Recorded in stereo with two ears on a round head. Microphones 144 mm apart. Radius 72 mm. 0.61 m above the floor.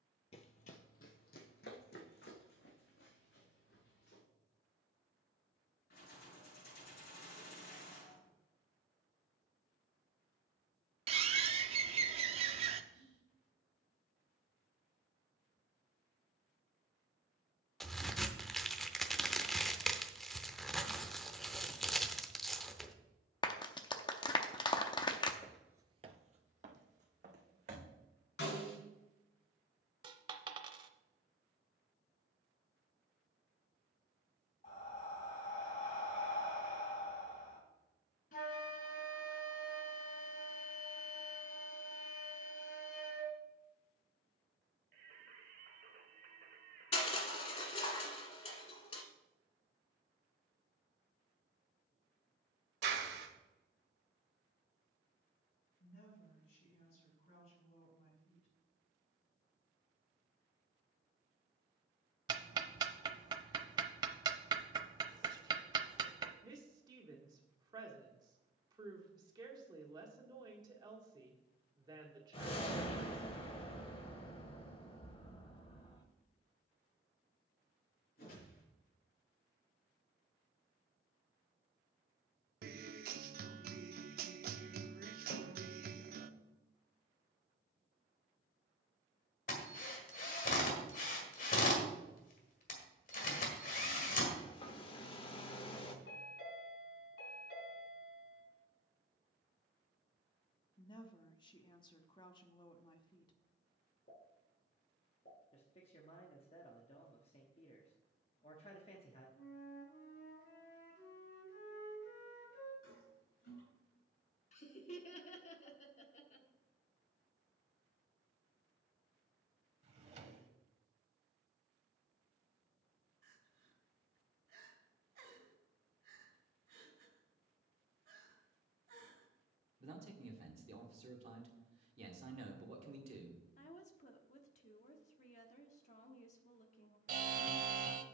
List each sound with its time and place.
0.3 s running footsteps: 40° left (ahead or behind), 0.7 m; by 4.2 s 75° left (ahead or behind), 3.5 m
5.9 s keys jangling: 65° left (ahead or behind), 5 m
11.1 s a bird: 35° right (ahead or behind), 0.5 m
12.9 s whispering: 40° right (ahead or behind), 3 m
17.8 s a crack: centre (ahead or behind), 0.6 m
23.4 s a clap: 25° left (ahead or behind), 0.6 m
25.4 s footsteps: 15° left (ahead or behind), 0.6 m; by 27.9 s 50° right (ahead or behind), 3.5 m
28.4 s a snare drum: 75° left (ahead or behind), 4 m
30.0 s a dropped coin: 30° right (ahead or behind), 0.6 m
34.6 s breathing: 45° left (ahead or behind), 3.5 m
38.3 s a flute: 55° left (ahead or behind), 2 m
44.9 s singing: 55° right (ahead or behind), 1.4 m
46.9 s crushing: 40° left (ahead or behind), 1.6 m
52.8 s a clap: 75° right (ahead or behind), 1.9 m
55.8 s a woman speaking: 60° left (ahead or behind), 5 m
62.3 s ticking: 25° right (ahead or behind), 0.7 m
66.4 s a woman speaking: 25° right (ahead or behind), 1.8 m
72.3 s a whoosh: 35° left (ahead or behind), 0.9 m
78.2 s a whoosh: 60° left (ahead or behind), 4.5 m
82.6 s a guitar: 60° right (ahead or behind), 0.5 m
85.3 s a snare drum: 50° left (ahead or behind), 2 m
89.5 s a drill: 55° left (ahead or behind), 1.7 m
94.4 s a hair dryer: 35° left (ahead or behind), 0.9 m
96.0 s a chime: 75° left (ahead or behind), 5 m
100.8 s a woman speaking: 30° left (ahead or behind), 0.8 m
104.1 s a pop: 55° left (ahead or behind), 3.5 m
105.5 s a man speaking: 40° left (ahead or behind), 0.9 m
109.4 s a flute: 75° left (ahead or behind), 2.5 m
112.8 s a toilet flushing: 65° left (ahead or behind), 4 m
114.5 s laughter: 45° left (ahead or behind), 1.2 m
119.8 s a drawer: 40° right (ahead or behind), 0.9 m
123.2 s crying: 60° right (ahead or behind), 2.5 m
129.8 s a man speaking: 40° right (ahead or behind), 1.9 m
133.6 s a woman speaking: 45° left (ahead or behind), 1.1 m
137.1 s a buzzer: 55° right (ahead or behind), 0.8 m